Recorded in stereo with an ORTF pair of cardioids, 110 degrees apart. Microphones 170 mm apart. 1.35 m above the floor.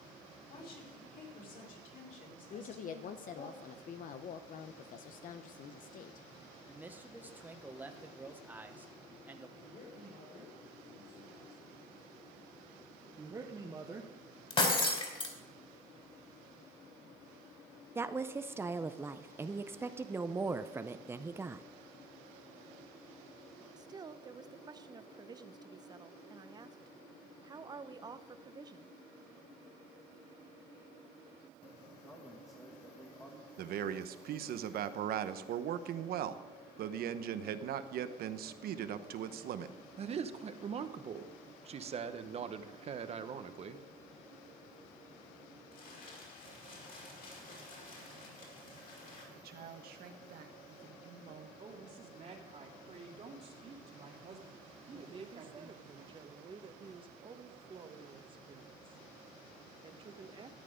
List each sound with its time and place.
0.5 s a woman speaking: 65° left, 5 m; by 3.5 s 45° left, 5 m
2.5 s a woman speaking: 55° left, 0.7 m
6.7 s a man speaking: 10° right, 1.3 m
9.6 s a man speaking: 55° left, 5 m
13.2 s a man speaking: 25° right, 1.1 m
14.5 s breaking glass: 35° left, 3.5 m
17.9 s a woman speaking: 15° right, 0.5 m
23.8 s a woman speaking: 25° right, 0.8 m
32.0 s a man speaking: 15° left, 2 m
33.6 s a man speaking: 65° right, 0.9 m
40.0 s a man speaking: 40° right, 0.9 m
45.7 s crumpling: 55° left, 5 m
49.4 s a woman speaking: 65° right, 1.7 m
51.6 s a woman speaking: 40° right, 2 m
54.9 s a woman speaking: 30° right, 1.2 m